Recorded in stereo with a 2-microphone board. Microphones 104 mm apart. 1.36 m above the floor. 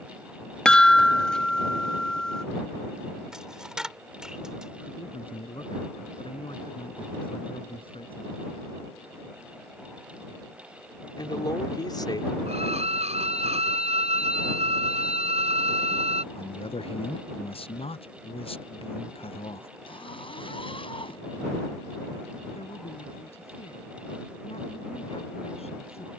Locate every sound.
0.7 s a chime: 10° left (ahead or behind)
3.3 s a dropped coin: 5° right (ahead or behind)
4.9 s a man speaking: 55° left (ahead or behind)
11.2 s a man speaking: 40° left (ahead or behind)
12.5 s a violin: 85° right
16.3 s a man speaking: 60° left (ahead or behind)
19.9 s a zipper: 55° left (ahead or behind)
22.6 s a woman speaking: 75° left (ahead or behind)